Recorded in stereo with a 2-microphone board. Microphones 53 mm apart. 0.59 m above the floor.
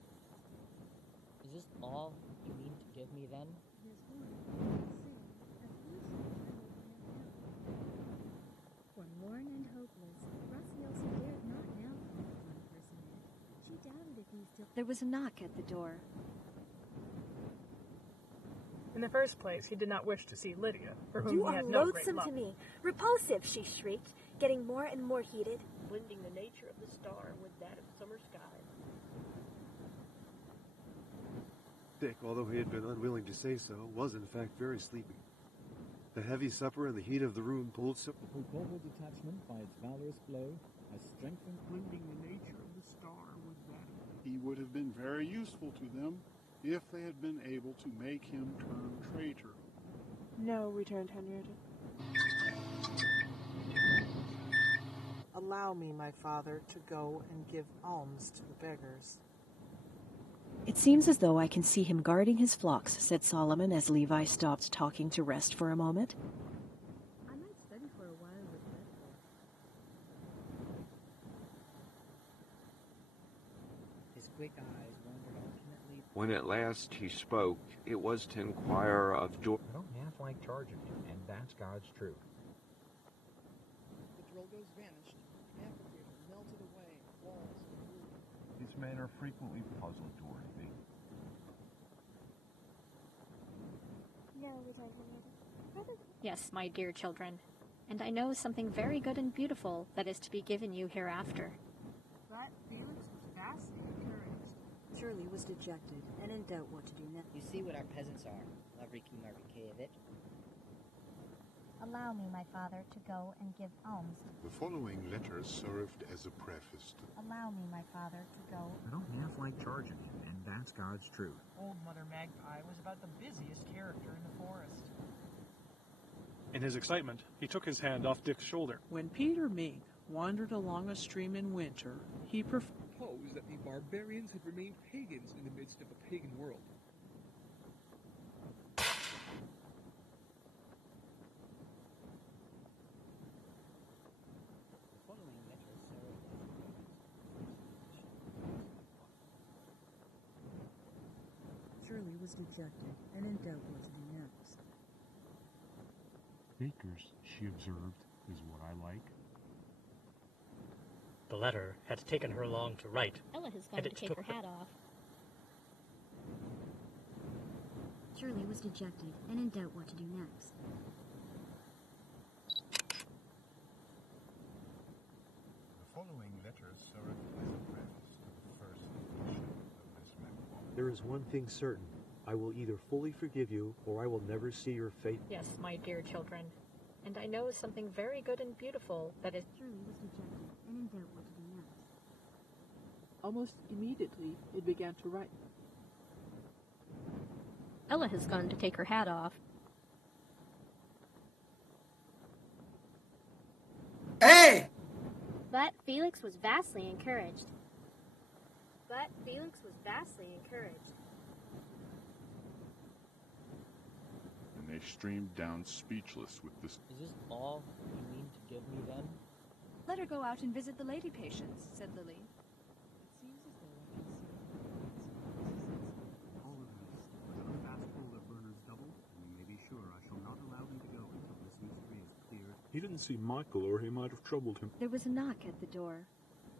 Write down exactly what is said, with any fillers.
Is this all you mean to give me then? There's more. Forlorn and hopeless, Graciosa dared not now call upon Percinet. She doubted if he still... There was a knock at the door. In the first place, he did not wish to see Lydia, for whom you he had no great love. You are loathsome to me. Repulsive, she shrieked, getting more and more heated. Blending the nature of the star with that of summer sky. Dick, although he had been unwilling to say so, was in fact very sleepy. The heavy supper and the heat of the room pulled so... The Corporal detachment, by its valorous blow, has strengthened... Blending the nature of the star with that of... He would have been very useful to them if they had been able to make him turn traitor. No, returned Henrietta. Allow me, my father, to go and give alms to the beggars. It seems as though I can see him guarding his flocks, said Solomon as Levi stopped talking to rest for a moment. I might study for a while with Bedford. His quick eyes wandered alternately. When at last he spoke, it was to inquire of George. I don't half-like charge of you, and that's God's truth. The Drogos vanished. The amphitheater melted away. Walls and roof. These men are frequently puzzled, Dorothy. No, returned Henrietta. Yes, my dear children, and I know something very good and beautiful that is to be given you hereafter. But Felix was vastly encouraged. Shirley was dejected and in doubt what to do next. You see what our peasants are, Lavriki Marvikeyevich. Allow me, my father, to go and give alms. The following letter served as a preface to... Allow me, my father, to go... I don't half-like charging him, and that's God's truth. Old Mother Magpie was about the busiest character in the forest. In his excitement, he took his hand off Dick's shoulder. When Peter Mink wandered along a stream in winter, he proposed that the barbarians had remained pagans in the midst of a pagan world. Shirley was dejected and in doubt what to do next. Bakers, she observed, is what I like. The letter had taken her long to write. Ella has gone to take her hat off. Shirley was dejected and in doubt what to do next. The following letters served as a preface to the first edition of this memoir. There is one thing certain. I will either fully forgive you, or I will never see your fate. Yes, my dear children. And I know something very good and beautiful that is... Shirley was dejected and in doubt what to do next. Almost immediately, it began to write. Ella has gone to take her hat off. Hey! But Felix was vastly encouraged. But Felix was vastly encouraged. And they streamed down speechless with this... Is this all you mean to give me then? Let her go out and visit the lady patients, said Lily. It seems as though I can see... All of this, with a fast pull of burners double, and you may be sure I shall not allow him to go until this mystery is cleared. He didn't see Michael, or he might have troubled him. There was a knock at the door.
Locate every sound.
1.4 s a man speaking: 20° left (ahead or behind)
3.7 s a woman speaking: 80° left
9.0 s a woman speaking: 55° left (ahead or behind)
14.8 s a woman speaking: centre (ahead or behind)
18.9 s a woman speaking: 60° right (ahead or behind)
21.3 s a woman speaking: 40° right (ahead or behind)
25.9 s a man speaking: 30° left (ahead or behind)
32.0 s a man speaking: 40° right (ahead or behind)
38.2 s a man speaking: 45° right (ahead or behind)
41.7 s a man speaking: 55° left (ahead or behind)
44.2 s a man speaking: 5° right (ahead or behind)
50.4 s a woman speaking: 30° left (ahead or behind)
52.0 s a microwave: 15° left (ahead or behind)
55.3 s a woman speaking: 55° right (ahead or behind)
60.7 s a woman speaking: 25° left (ahead or behind)
67.3 s a woman speaking: 35° left (ahead or behind)
74.2 s a man speaking: 45° left (ahead or behind)
76.2 s a man speaking: 25° left (ahead or behind)
79.7 s a man speaking: 25° left (ahead or behind)
84.2 s a woman speaking: centre (ahead or behind)
88.6 s a man speaking: 50° left (ahead or behind)
94.3 s a woman speaking: 80° left
96.2 s a woman speaking: 10° left (ahead or behind)
102.3 s a woman speaking: 80° right
105.0 s a woman speaking: 60° right (ahead or behind)
107.3 s a man speaking: 5° right (ahead or behind)
111.8 s a woman speaking: 25° right (ahead or behind)
114.4 s a man speaking: 15° left (ahead or behind)
117.2 s a woman speaking: 45° left (ahead or behind)
118.8 s a man speaking: 75° left (ahead or behind)
121.6 s a woman speaking: 25° right (ahead or behind)
126.5 s a man speaking: 40° right (ahead or behind)
128.9 s a woman speaking: 10° left (ahead or behind)
132.8 s a man speaking: 35° right (ahead or behind)
138.8 s a gunshot: 10° right (ahead or behind)
144.9 s a man speaking: 40° left (ahead or behind)
151.8 s a woman speaking: 80° left
156.6 s a man speaking: 20° right (ahead or behind)
161.3 s a man speaking: 15° left (ahead or behind)
163.3 s a woman speaking: centre (ahead or behind)
168.2 s a woman speaking: 15° right (ahead or behind)
172.5 s a camera shutter: 5° right (ahead or behind)
175.8 s a man speaking: 40° left (ahead or behind)
180.8 s a man speaking: 20° left (ahead or behind)
185.3 s a woman speaking: 25° left (ahead or behind)
189.5 s a woman speaking: 20° left (ahead or behind)
193.2 s a woman speaking: 55° right (ahead or behind)
197.9 s a woman speaking: 30° left (ahead or behind)
204.2 s a shout: 5° left (ahead or behind)
205.5 s a woman speaking: 35° right (ahead or behind)
208.9 s a woman speaking: 55° left (ahead or behind)
214.6 s a man speaking: 15° right (ahead or behind)
216.9 s a man speaking: 20° left (ahead or behind)
219.9 s a woman speaking: 15° left (ahead or behind)
223.0 s a woman speaking: 15° left (ahead or behind)
226.4 s a man speaking: 80° left
232.7 s a man speaking: 55° left (ahead or behind)
234.8 s a woman speaking: 25° right (ahead or behind)